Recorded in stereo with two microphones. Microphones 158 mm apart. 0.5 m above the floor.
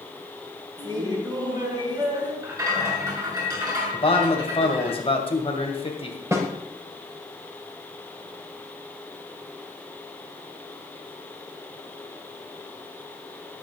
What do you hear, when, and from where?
0.8 s laughter: 25° right (ahead or behind), 3 m
2.4 s a rattle: 25° right (ahead or behind), 6.5 m
3.9 s a man speaking: 40° left (ahead or behind), 2.5 m
6.3 s a snare drum: 20° right (ahead or behind), 2 m